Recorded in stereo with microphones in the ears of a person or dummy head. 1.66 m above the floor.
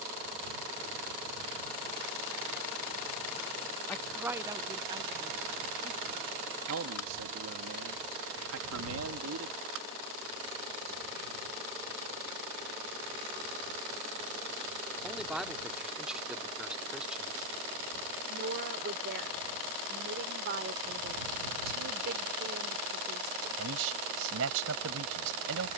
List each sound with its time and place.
3.9 s a woman speaking: 15° left (ahead or behind); by 6.6 s 30° right (ahead or behind)
6.7 s a man speaking: 85° right
15.0 s a man speaking: 5° right (ahead or behind)
18.3 s a woman speaking: 60° right (ahead or behind)
23.6 s a man speaking: 80° right